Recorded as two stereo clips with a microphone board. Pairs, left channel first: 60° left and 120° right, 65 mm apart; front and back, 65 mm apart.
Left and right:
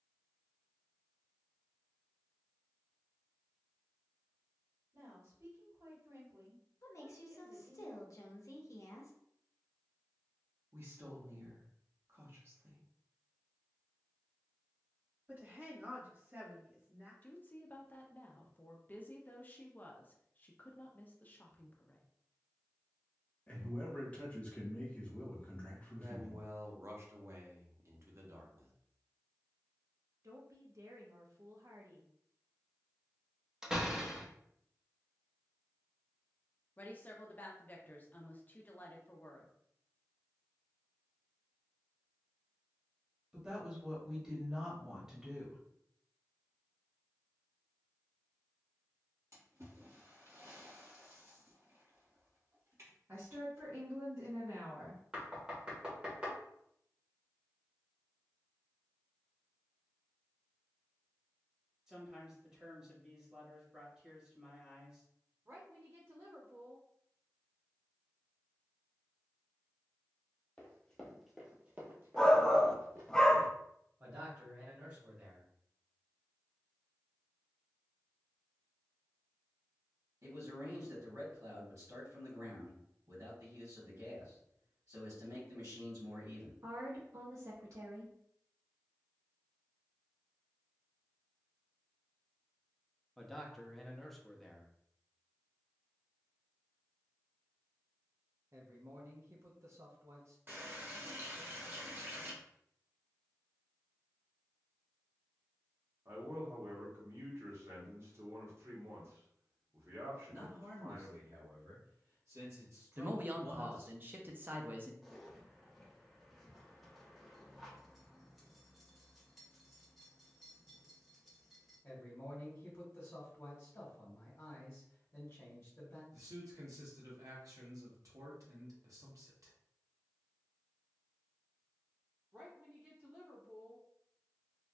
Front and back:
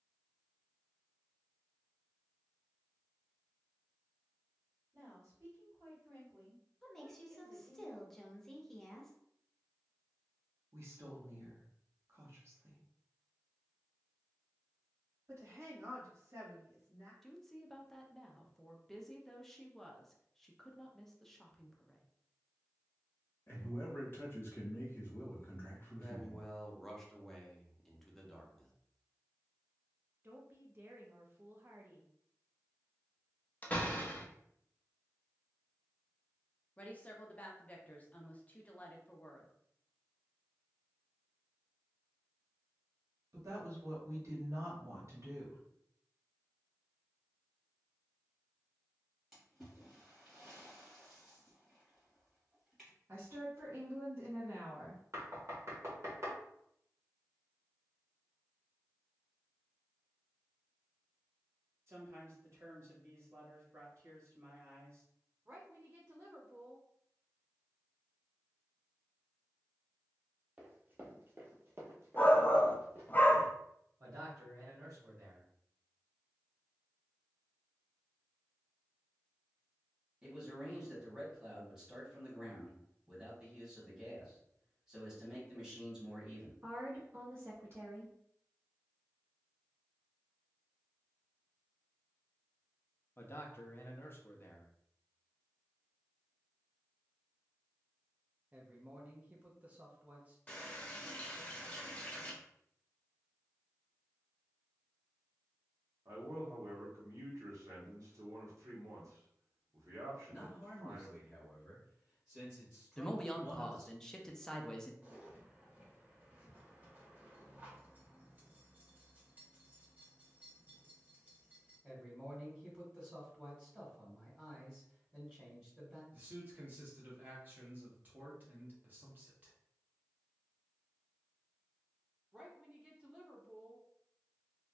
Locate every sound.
4.9 s a woman speaking: 150° right, 1.9 m
6.8 s a woman speaking: 85° left, 0.8 m
10.7 s a woman speaking: 155° right, 1.0 m
15.3 s a woman speaking: 165° right, 1.6 m
17.2 s a woman speaking: 80° left, 0.5 m
23.5 s a man speaking: 10° left, 1.3 m
26.0 s a man speaking: 85° right, 0.7 m
30.2 s a woman speaking: 135° right, 0.7 m
33.6 s a door slam: 45° right, 0.6 m
36.8 s a woman speaking: 40° left, 0.6 m
43.3 s a woman speaking: 160° left, 1.1 m
49.3 s a splash: 100° right, 1.6 m
53.1 s a woman speaking: 145° right, 1.0 m
55.1 s knocking: straight behind, 1.2 m
61.9 s a man speaking: 170° left, 1.3 m
65.5 s a woman speaking: 135° right, 1.7 m
70.6 s running footsteps: 125° left, 1.1 m; by 73.1 s 130° right, 1.5 m
72.2 s a shout: 5° right, 0.5 m
74.0 s a man speaking: 170° right, 1.3 m
80.2 s a man speaking: 100° right, 1.6 m
86.6 s a woman speaking: 140° right, 1.1 m
93.2 s a man speaking: 25° right, 0.6 m
98.5 s a man speaking: 120° right, 0.6 m
100.5 s a running tap: 70° right, 0.9 m
106.0 s a man speaking: 160° right, 1.2 m
110.3 s a man speaking: 110° right, 1.7 m
113.0 s a man speaking: 75° right, 0.5 m
115.0 s a zipper: 150° left, 0.9 m
121.8 s a man speaking: 95° left, 1.1 m
126.1 s a man speaking: 125° right, 1.1 m
132.3 s a woman speaking: 125° right, 1.1 m